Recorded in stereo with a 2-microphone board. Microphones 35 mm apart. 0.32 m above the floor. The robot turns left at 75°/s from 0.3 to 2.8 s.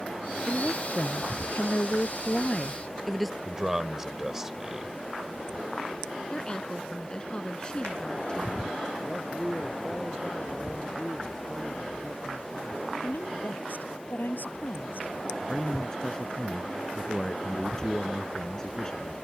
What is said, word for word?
And with them can their word fly. If it is the drums of destiny. Her ankle wounded, although she had not taken. I'm not vexed, but I'm surprised. I need special training before I can reach you and my friends efficiently.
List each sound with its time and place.
0.5 s a woman speaking: 175° left; by 3.4 s straight ahead
3.5 s a man speaking: 15° right (ahead or behind)
6.3 s a woman speaking: 25° left (ahead or behind)
9.0 s a man speaking: 5° left (ahead or behind)
13.0 s a woman speaking: 65° left (ahead or behind)
15.4 s a man speaking: 15° left (ahead or behind)